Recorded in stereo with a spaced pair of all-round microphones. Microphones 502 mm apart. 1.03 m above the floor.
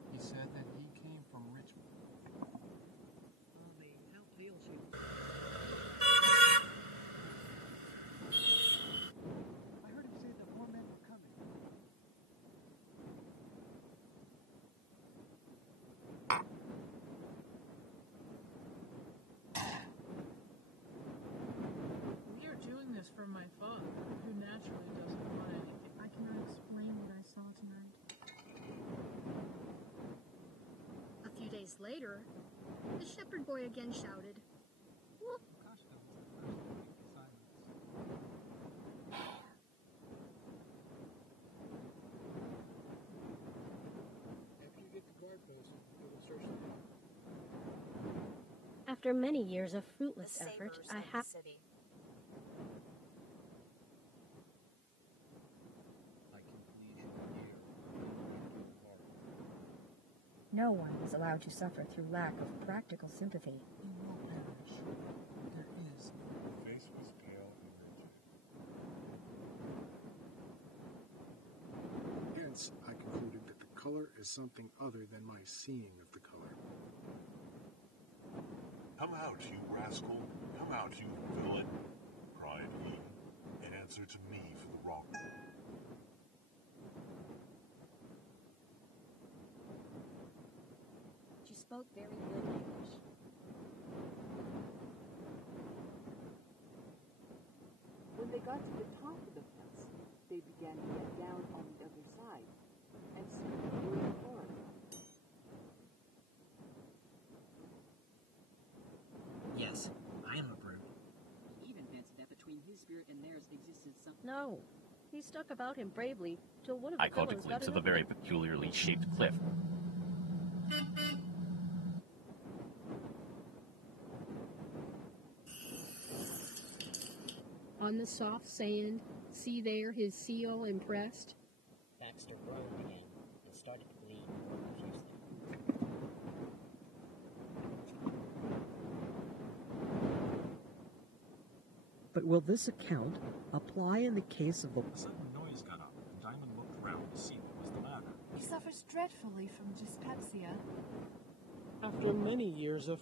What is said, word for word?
He said that he came from Richmond. Well, the help heals you. I heard him say that more men were coming. We are doing this for my father, who naturally doesn't want anything. I cannot explain what I saw tonight. A few days later, the shepherd boy again shouted, "Whoop!" After you get the guard post, we will search the house. After many years of fruitless effort, I have. No one is allowed to suffer through lack of practical sympathy. You will perish. There is. Her face was pale and rigid. Hence, I concluded that the color is something other than my seeing of the color. Come out, you rascal. Come out, you villain, cried he, in answer to me for the wrong. Spoke very good English. When they got to the top of the fence, they began to get down on the other side and screamed very hard. Yes, I am a brute. He even fancied that between his spirit and theirs existed something. No, he stuck about him bravely till one of the I called a glimpse of a very peculiarly shaped cliff. On the soft sand, see there his seal impressed? Baxter groaned again and started to bleed more profusely. But will this account apply in the case of the... A sudden noise got up, and Diamond looked round to see what was the matter. He suffers dreadfully from dyspepsia. After many years of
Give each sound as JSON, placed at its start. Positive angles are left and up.
{"t": 0.1, "sound": "a man speaking", "side_deg": -45}
{"t": 2.0, "sound": "footsteps", "side_deg": -55}
{"t": 3.5, "sound": "a man speaking", "side_deg": -30}
{"t": 4.9, "sound": "a car horn", "side_deg": -80}
{"t": 9.8, "sound": "a man speaking", "side_deg": 50}
{"t": 16.3, "sound": "tapping", "side_deg": -35}
{"t": 19.6, "sound": "a gunshot", "side_deg": -55}
{"t": 22.3, "sound": "a woman speaking", "side_deg": -30}
{"t": 26.0, "sound": "a woman speaking", "side_deg": -50}
{"t": 28.1, "sound": "dishes clattering", "side_deg": -70}
{"t": 31.2, "sound": "a woman speaking", "side_deg": 0}
{"t": 35.5, "sound": "a man speaking", "side_deg": -70}
{"t": 39.1, "sound": "whispering", "side_deg": -55}
{"t": 44.6, "sound": "a man speaking", "side_deg": 20}
{"t": 48.9, "sound": "a woman speaking", "side_deg": 0}
{"t": 50.2, "sound": "a woman speaking", "side_deg": -80}
{"t": 56.3, "sound": "a man speaking", "side_deg": -80}
{"t": 60.5, "sound": "a woman speaking", "side_deg": -60}
{"t": 63.8, "sound": "a woman speaking", "side_deg": -45}
{"t": 66.5, "sound": "a man speaking", "side_deg": -75}
{"t": 72.3, "sound": "a man speaking", "side_deg": -30}
{"t": 79.0, "sound": "a man speaking", "side_deg": -65}
{"t": 85.1, "sound": "a guitar", "side_deg": -55}
{"t": 91.5, "sound": "a woman speaking", "side_deg": 0}
{"t": 98.2, "sound": "a woman speaking", "side_deg": -5}
{"t": 104.9, "sound": "a chime", "side_deg": -20}
{"t": 109.5, "sound": "a man speaking", "side_deg": -80}
{"t": 111.5, "sound": "a man speaking", "side_deg": -30}
{"t": 114.2, "sound": "a woman speaking", "side_deg": 0}
{"t": 117.0, "sound": "a man speaking", "side_deg": -60}
{"t": 118.8, "sound": "a car horn", "side_deg": -65}
{"t": 125.5, "sound": "a running tap", "side_deg": -30}
{"t": 127.8, "sound": "a woman speaking", "side_deg": -15}
{"t": 132.0, "sound": "a man speaking", "side_deg": 15}
{"t": 135.3, "sound": "footsteps", "side_deg": -25}
{"t": 142.2, "sound": "a man speaking", "side_deg": -25}
{"t": 144.9, "sound": "a man speaking", "side_deg": -85}
{"t": 148.4, "sound": "a woman speaking", "side_deg": -50}
{"t": 151.8, "sound": "a woman speaking", "side_deg": -10}